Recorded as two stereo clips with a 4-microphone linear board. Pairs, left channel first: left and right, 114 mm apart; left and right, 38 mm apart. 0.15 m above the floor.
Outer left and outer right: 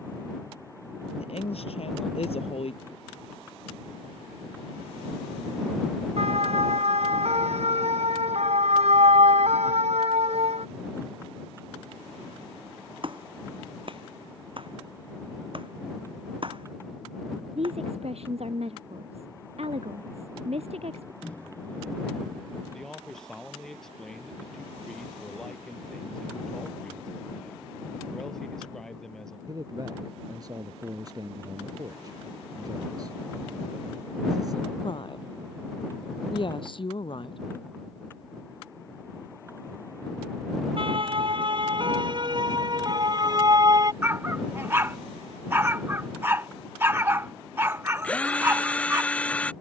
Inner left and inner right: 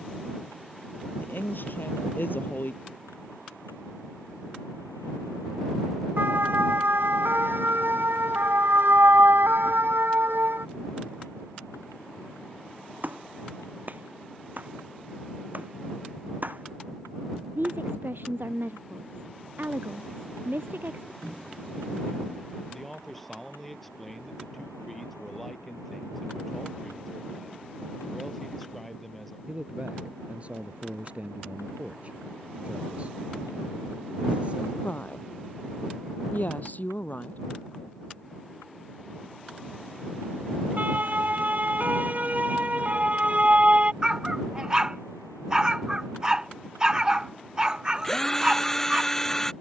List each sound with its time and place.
1.2 s a woman speaking: 70° left (ahead or behind)
6.2 s a siren: 70° right (ahead or behind); by 10.7 s 80° right
13.0 s a clap: 50° right (ahead or behind)
17.6 s a woman speaking: 70° right (ahead or behind)
21.2 s a microwave: 15° left (ahead or behind)
22.7 s a man speaking: 5° left (ahead or behind)
29.5 s a man speaking: 40° right (ahead or behind)
34.8 s a woman speaking: 55° left (ahead or behind)
40.8 s a siren: 55° right (ahead or behind); by 43.9 s 35° right (ahead or behind)
44.0 s a dog barking: 20° right (ahead or behind)
48.0 s a drill: 15° left (ahead or behind)